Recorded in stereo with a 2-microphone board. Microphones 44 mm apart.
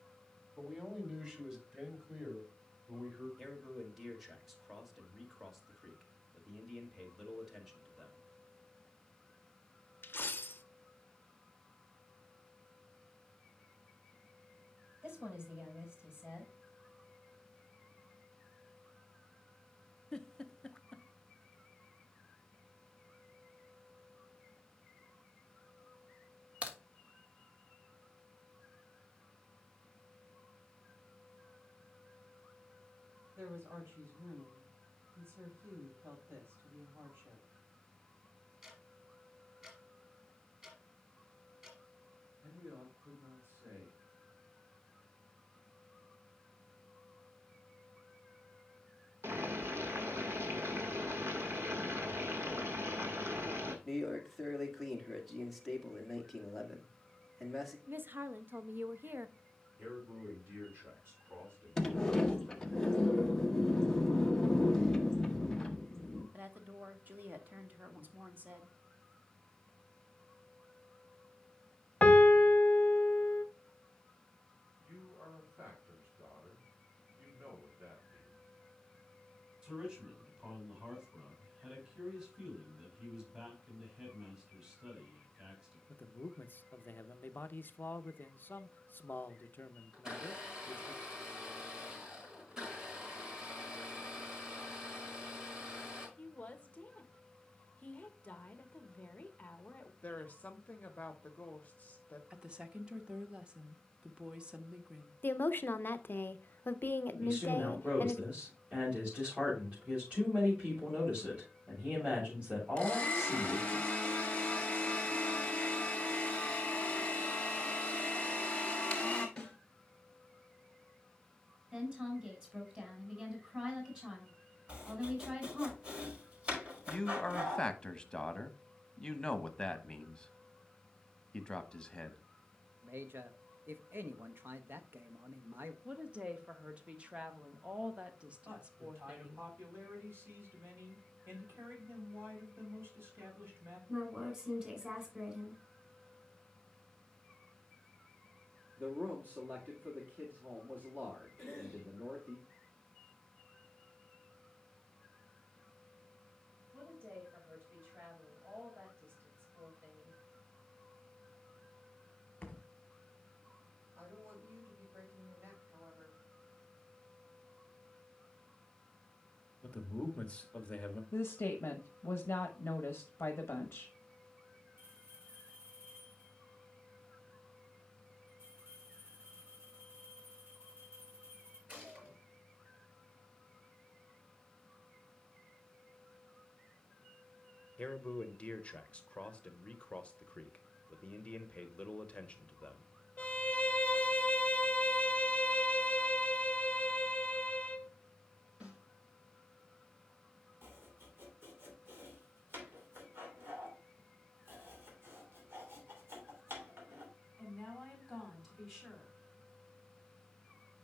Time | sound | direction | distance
0.6 | a man speaking | 15° right (ahead or behind) | 1.9 m
3.4 | a man speaking | 5° right (ahead or behind) | 1.8 m
10.0 | a dropped coin | 55° left (ahead or behind) | 0.5 m
15.0 | a woman speaking | 40° right (ahead or behind) | 4.5 m
20.1 | a giggle | 15° left (ahead or behind) | 0.6 m
26.6 | a crack | 30° right (ahead or behind) | 1.5 m
33.4 | a woman speaking | 70° right (ahead or behind) | 4 m
38.6 | ticking | 20° right (ahead or behind) | 3 m
42.4 | a man speaking | 60° right (ahead or behind) | 4 m
49.2 | boiling | 80° right | 1.4 m
53.9 | a man speaking | centre (ahead or behind) | 1.6 m
57.9 | a woman speaking | 50° right (ahead or behind) | 0.6 m
59.8 | a man speaking | 50° right (ahead or behind) | 6 m
61.8 | a sliding door | 10° left (ahead or behind) | 0.9 m
66.3 | a woman speaking | 45° right (ahead or behind) | 1.2 m
72.0 | a piano | 35° left (ahead or behind) | 0.7 m
74.8 | a man speaking | 40° right (ahead or behind) | 3 m
79.6 | a man speaking | 25° right (ahead or behind) | 4.5 m
85.9 | a man speaking | 50° left (ahead or behind) | 0.5 m
89.9 | a blender | 20° right (ahead or behind) | 4 m
96.2 | a woman speaking | 30° left (ahead or behind) | 1.0 m
100.0 | a woman speaking | 35° left (ahead or behind) | 0.8 m
102.3 | a woman speaking | 25° right (ahead or behind) | 0.8 m
105.2 | a woman speaking | 50° left (ahead or behind) | 0.6 m
107.2 | a woman speaking | 35° right (ahead or behind) | 3 m
112.8 | a blender | 20° left (ahead or behind) | 3 m
119.4 | a snare drum | 15° left (ahead or behind) | 2.5 m
121.7 | a woman speaking | 25° right (ahead or behind) | 4 m
124.7 | chopping | 30° right (ahead or behind) | 4.5 m
126.9 | a man speaking | 20° left (ahead or behind) | 0.9 m
132.8 | a man speaking | 55° right (ahead or behind) | 0.8 m
135.8 | a woman speaking | 30° right (ahead or behind) | 0.9 m
138.4 | a man speaking | 70° right (ahead or behind) | 3 m
143.9 | a woman speaking | 25° right (ahead or behind) | 4 m
148.8 | a man speaking | 50° right (ahead or behind) | 1.8 m
151.4 | a cough | 10° right (ahead or behind) | 3 m
156.7 | a woman speaking | 55° right (ahead or behind) | 5 m
162.4 | a thud | 25° left (ahead or behind) | 1.5 m
163.9 | a woman speaking | 75° right (ahead or behind) | 5 m
169.6 | a man speaking | 25° left (ahead or behind) | 1.4 m
171.1 | a woman speaking | 60° left (ahead or behind) | 0.8 m
174.8 | a bell | 65° right (ahead or behind) | 2 m
181.7 | a gunshot | 40° right (ahead or behind) | 5 m
187.8 | a man speaking | 30° left (ahead or behind) | 0.9 m
193.2 | a violin | 30° left (ahead or behind) | 0.8 m
198.6 | a snare drum | 35° right (ahead or behind) | 4.5 m
200.6 | chopping | 65° right (ahead or behind) | 2.5 m
207.4 | a woman speaking | 5° right (ahead or behind) | 3.5 m